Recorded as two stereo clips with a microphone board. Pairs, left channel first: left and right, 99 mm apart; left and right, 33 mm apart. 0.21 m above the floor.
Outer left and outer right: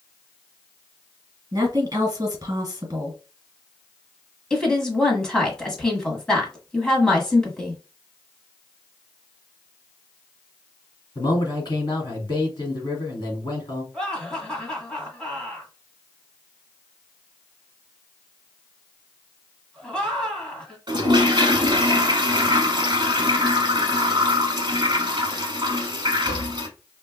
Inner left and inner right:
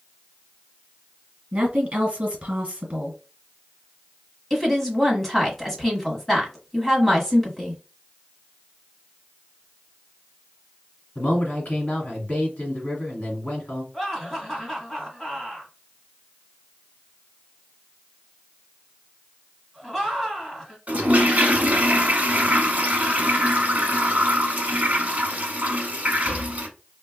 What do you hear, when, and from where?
1.5 s a woman speaking: 40° right (ahead or behind), 1.7 m
4.5 s a woman speaking: 5° left (ahead or behind), 1.2 m
11.2 s a man speaking: 50° left (ahead or behind), 1.7 m
13.9 s laughter: 10° left (ahead or behind), 1.4 m
20.9 s a toilet flushing: 45° right (ahead or behind), 1.0 m